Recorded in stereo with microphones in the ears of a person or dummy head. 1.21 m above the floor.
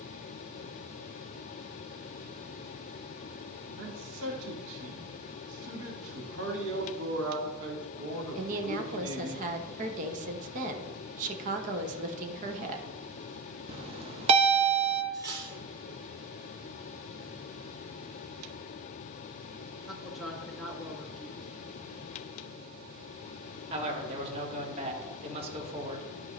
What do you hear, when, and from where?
3.8 s a man speaking: 70° right (ahead or behind), 2.5 m
8.3 s a woman speaking: 40° right (ahead or behind), 0.9 m
13.7 s a bell: 35° right (ahead or behind), 1.4 m
15.1 s cutlery clinking: 25° right (ahead or behind), 1.0 m
19.9 s a woman speaking: centre (ahead or behind), 1.7 m
23.7 s a man speaking: 35° right (ahead or behind), 2 m